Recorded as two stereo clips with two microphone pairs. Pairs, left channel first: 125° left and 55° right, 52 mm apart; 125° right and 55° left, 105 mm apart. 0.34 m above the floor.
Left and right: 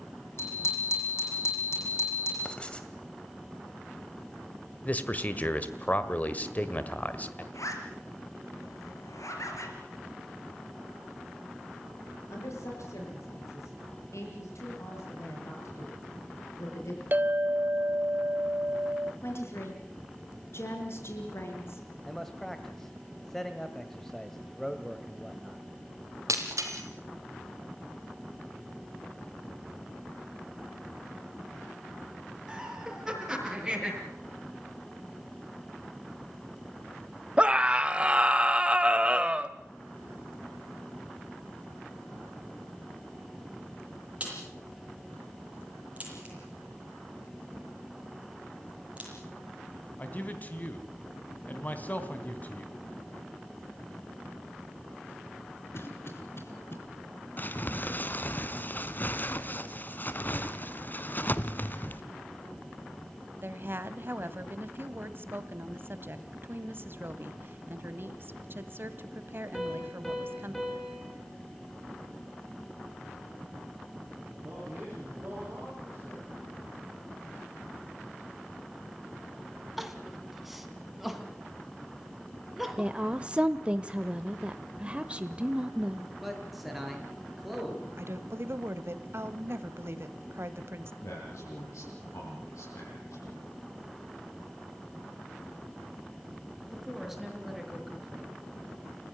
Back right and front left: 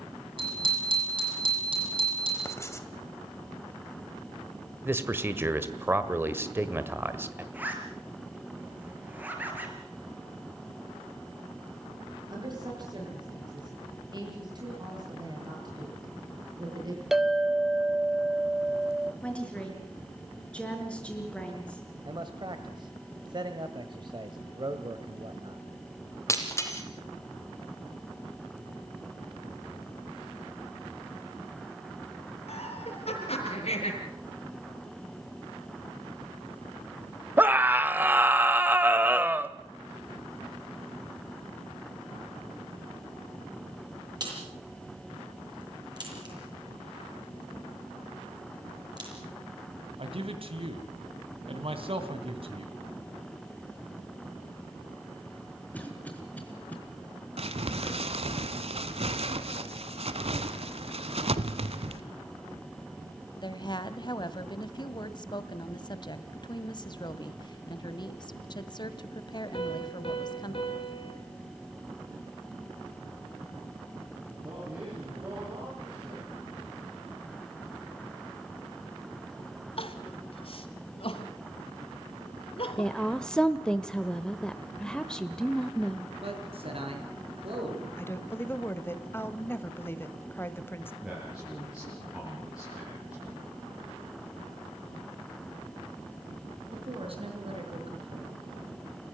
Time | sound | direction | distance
0.4 | a bicycle bell | 90° left | 10 m
2.5 | writing | 175° right | 2 m
4.8 | a man speaking | 105° left | 1.7 m
7.5 | a zipper | 130° left | 4 m
12.3 | a woman speaking | 100° left | 8.5 m
17.1 | a clink | 35° right | 0.8 m
19.2 | a woman speaking | 155° left | 5.5 m
22.1 | a man speaking | 40° left | 1.6 m
26.3 | breaking glass | 65° right | 3.5 m
32.5 | laughter | 140° right | 7.5 m
37.4 | a scream | 5° right | 1.2 m
44.2 | a crack | 5° left | 10 m
50.0 | a man speaking | 70° left | 3 m
55.7 | a cough | 160° left | 4.5 m
57.4 | crumpling | 70° left | 1.3 m
63.4 | a woman speaking | 95° right | 1.6 m
69.5 | a piano | 155° right | 4.5 m
74.4 | a man speaking | 5° left | 9.5 m
79.8 | crying | 145° right | 1.9 m
82.8 | a woman speaking | 65° right | 0.8 m
86.2 | a man speaking | 30° left | 5.5 m
88.0 | a woman speaking | 65° right | 1.4 m
91.0 | a man speaking | 135° left | 8 m
96.7 | a woman speaking | 25° left | 5 m